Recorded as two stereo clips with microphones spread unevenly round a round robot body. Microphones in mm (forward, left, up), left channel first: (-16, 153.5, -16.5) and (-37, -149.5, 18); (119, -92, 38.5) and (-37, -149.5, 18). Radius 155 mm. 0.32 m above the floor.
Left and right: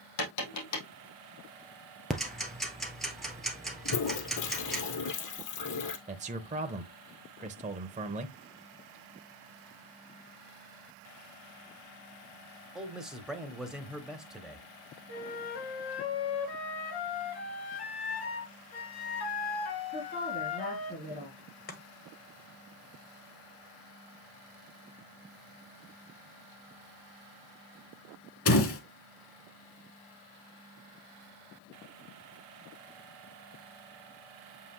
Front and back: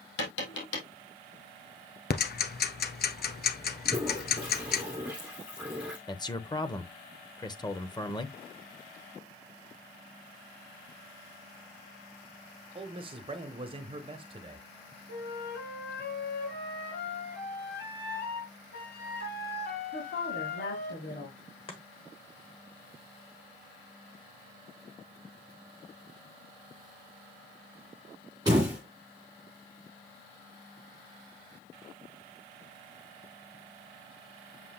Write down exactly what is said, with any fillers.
That's your problem, Chris told him firmly. Old Missus Brand was in her best today. Her father laughed a little.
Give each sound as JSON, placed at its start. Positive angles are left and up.
{"t": 0.2, "sound": "tapping", "azimuth_deg": 45, "distance_m": 3.0}
{"t": 2.1, "sound": "ticking", "azimuth_deg": -5, "distance_m": 1.5}
{"t": 3.9, "sound": "a toilet flushing", "azimuth_deg": 115, "distance_m": 2.0}
{"t": 6.1, "sound": "a man speaking", "azimuth_deg": -35, "distance_m": 1.0}
{"t": 12.8, "sound": "a man speaking", "azimuth_deg": 170, "distance_m": 1.1}
{"t": 15.1, "sound": "a flute", "azimuth_deg": 75, "distance_m": 2.5}
{"t": 19.9, "sound": "a woman speaking", "azimuth_deg": 30, "distance_m": 3.0}
{"t": 21.7, "sound": "chopping", "azimuth_deg": 70, "distance_m": 1.4}
{"t": 28.4, "sound": "a door slam", "azimuth_deg": 130, "distance_m": 2.5}